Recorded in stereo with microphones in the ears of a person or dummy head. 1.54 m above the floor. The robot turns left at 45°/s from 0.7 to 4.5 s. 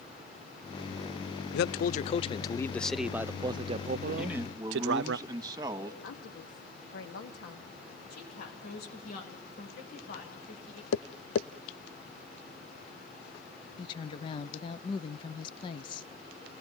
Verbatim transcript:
You have told your coachman to leave the city by the Porta del Popolo to drive around and sell. Afterwards, for a long time. G CAT goes with young from fifty-five to fifty-eight. He turned around without moving from his place.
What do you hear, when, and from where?
1.5 s a man speaking: 65° left, 0.6 m; by 5.2 s 70° right, 0.6 m
4.2 s a man speaking: 5° right (ahead or behind), 1.8 m; by 5.9 s 20° right (ahead or behind), 1.8 m
6.0 s a woman speaking: 70° left (ahead or behind), 2.5 m
8.1 s a woman speaking: 60° left (ahead or behind), 6 m
10.9 s tapping: 70° left (ahead or behind), 0.5 m
13.8 s a woman speaking: 30° left (ahead or behind), 0.6 m